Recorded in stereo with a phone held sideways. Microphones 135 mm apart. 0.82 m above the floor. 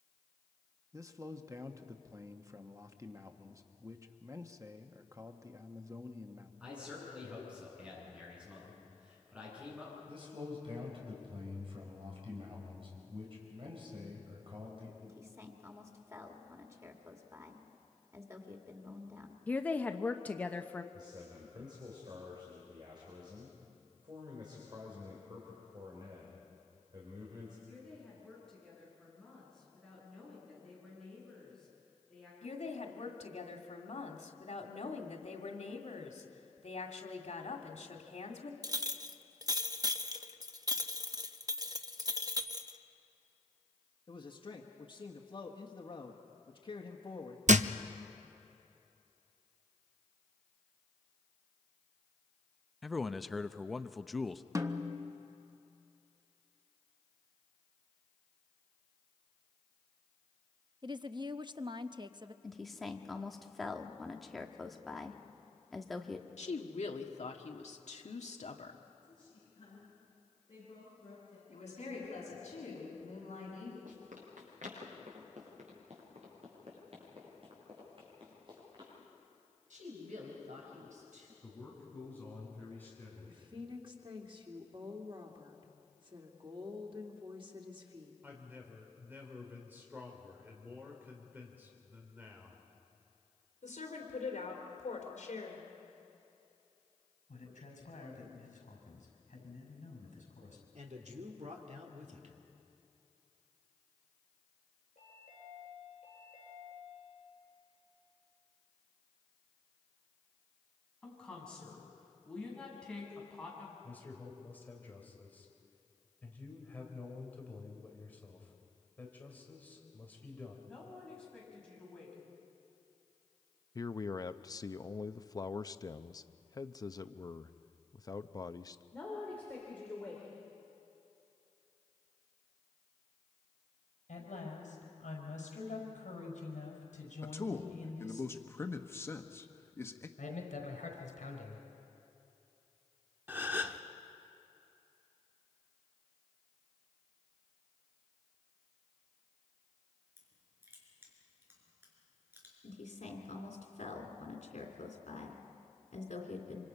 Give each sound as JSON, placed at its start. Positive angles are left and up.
{"t": 0.9, "sound": "a man speaking", "side_deg": -25, "distance_m": 1.2}
{"t": 6.6, "sound": "a man speaking", "side_deg": -10, "distance_m": 9.0}
{"t": 10.1, "sound": "a man speaking", "side_deg": -45, "distance_m": 4.5}
{"t": 15.0, "sound": "a woman speaking", "side_deg": -20, "distance_m": 2.0}
{"t": 19.5, "sound": "a woman speaking", "side_deg": 10, "distance_m": 0.9}
{"t": 20.9, "sound": "a man speaking", "side_deg": -35, "distance_m": 4.0}
{"t": 27.6, "sound": "a woman speaking", "side_deg": 5, "distance_m": 9.0}
{"t": 32.4, "sound": "a woman speaking", "side_deg": 65, "distance_m": 2.0}
{"t": 38.6, "sound": "a clink", "side_deg": -30, "distance_m": 0.8}
{"t": 44.1, "sound": "a man speaking", "side_deg": 45, "distance_m": 1.5}
{"t": 47.5, "sound": "a thud", "side_deg": -70, "distance_m": 0.5}
{"t": 52.8, "sound": "a man speaking", "side_deg": 0, "distance_m": 0.6}
{"t": 54.5, "sound": "a snare drum", "side_deg": -25, "distance_m": 0.9}
{"t": 60.8, "sound": "a woman speaking", "side_deg": -35, "distance_m": 0.7}
{"t": 62.4, "sound": "a woman speaking", "side_deg": 0, "distance_m": 1.4}
{"t": 66.4, "sound": "a woman speaking", "side_deg": 65, "distance_m": 1.5}
{"t": 69.0, "sound": "a woman speaking", "side_deg": 40, "distance_m": 8.5}
{"t": 71.5, "sound": "a woman speaking", "side_deg": 60, "distance_m": 7.0}
{"t": 73.8, "sound": "running footsteps", "side_deg": -80, "distance_m": 6.0}
{"t": 79.7, "sound": "a woman speaking", "side_deg": -75, "distance_m": 3.5}
{"t": 81.4, "sound": "a man speaking", "side_deg": 15, "distance_m": 7.0}
{"t": 83.3, "sound": "a woman speaking", "side_deg": -40, "distance_m": 2.5}
{"t": 88.2, "sound": "a man speaking", "side_deg": -15, "distance_m": 3.0}
{"t": 93.6, "sound": "a woman speaking", "side_deg": 75, "distance_m": 3.0}
{"t": 97.3, "sound": "a man speaking", "side_deg": 75, "distance_m": 6.0}
{"t": 100.8, "sound": "a man speaking", "side_deg": -65, "distance_m": 2.5}
{"t": 105.0, "sound": "a chime", "side_deg": 65, "distance_m": 10.0}
{"t": 111.0, "sound": "a woman speaking", "side_deg": 5, "distance_m": 6.0}
{"t": 113.8, "sound": "a man speaking", "side_deg": 15, "distance_m": 3.5}
{"t": 120.7, "sound": "a man speaking", "side_deg": 10, "distance_m": 6.5}
{"t": 123.8, "sound": "a man speaking", "side_deg": 30, "distance_m": 0.6}
{"t": 128.9, "sound": "a man speaking", "side_deg": 10, "distance_m": 3.5}
{"t": 134.1, "sound": "a woman speaking", "side_deg": 70, "distance_m": 5.5}
{"t": 137.2, "sound": "a man speaking", "side_deg": 20, "distance_m": 1.1}
{"t": 140.2, "sound": "a man speaking", "side_deg": 85, "distance_m": 3.5}
{"t": 143.3, "sound": "a gasp", "side_deg": -15, "distance_m": 0.9}
{"t": 150.2, "sound": "crushing", "side_deg": -20, "distance_m": 4.5}
{"t": 152.6, "sound": "a woman speaking", "side_deg": 70, "distance_m": 3.0}